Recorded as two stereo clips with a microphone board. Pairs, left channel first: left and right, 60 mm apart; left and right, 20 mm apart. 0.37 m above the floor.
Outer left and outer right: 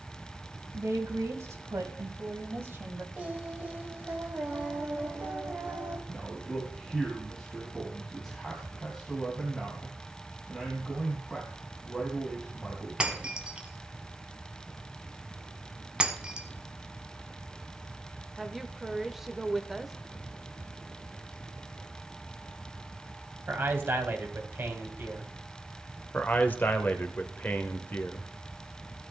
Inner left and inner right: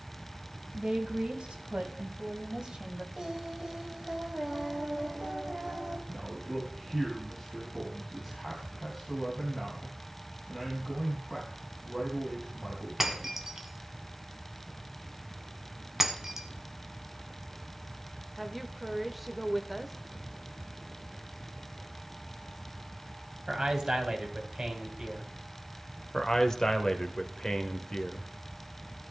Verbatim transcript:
They agree, split into a Loomis chamber. Now look here, Mister Holmes, it's half past eleven now, and I am going back right away to my hotel. Have you courage to go with us? Her eyes dilated with pain and fear. Her eyes dilated with pain and fear.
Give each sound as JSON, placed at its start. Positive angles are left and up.
{"t": 0.7, "sound": "a woman speaking", "side_deg": -60, "distance_m": 3.0}
{"t": 3.1, "sound": "singing", "side_deg": -30, "distance_m": 2.0}
{"t": 6.1, "sound": "a man speaking", "side_deg": 5, "distance_m": 3.0}
{"t": 13.0, "sound": "breaking glass", "side_deg": -15, "distance_m": 1.3}
{"t": 18.4, "sound": "a woman speaking", "side_deg": -5, "distance_m": 0.8}
{"t": 23.5, "sound": "a man speaking", "side_deg": -40, "distance_m": 2.0}
{"t": 26.1, "sound": "a man speaking", "side_deg": 30, "distance_m": 1.2}